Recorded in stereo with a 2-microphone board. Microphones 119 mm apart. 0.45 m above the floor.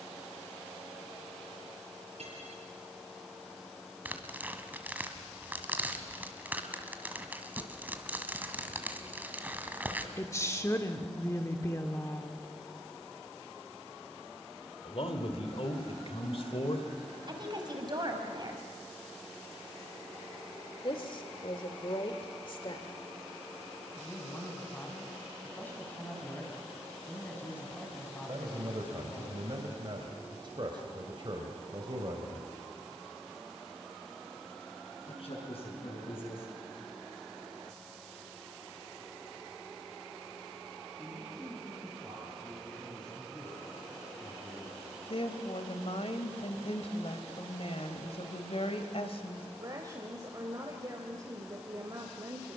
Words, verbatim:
It shouldn't really be allowed. Along with the oath that comes forth. I think I see the door over there. This is a great step. That is another time. The amendment matter expressed by the Charter of Pennsylvania. I'll check this and what this is. Therefore, the mind and intellect of man is of the very essence. Rations are not a guarantee that the amount lent to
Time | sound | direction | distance
2.2 | cutlery clinking | 65° right (ahead or behind) | 5.5 m
4.0 | tearing paper | 15° right (ahead or behind) | 1.6 m
10.2 | a woman speaking | 25° left (ahead or behind) | 1.1 m
14.8 | a man speaking | 55° left (ahead or behind) | 2.0 m
17.3 | a woman speaking | 40° right (ahead or behind) | 3.5 m
20.8 | a woman speaking | 45° left (ahead or behind) | 1.3 m
24.0 | a man speaking | 15° left (ahead or behind) | 4 m
28.3 | a man speaking | 45° right (ahead or behind) | 2.5 m
35.1 | a man speaking | 55° left (ahead or behind) | 7.5 m
41.0 | a man speaking | 5° left (ahead or behind) | 6.5 m
45.1 | a woman speaking | 55° left (ahead or behind) | 1.9 m
49.6 | a woman speaking | 30° right (ahead or behind) | 1.9 m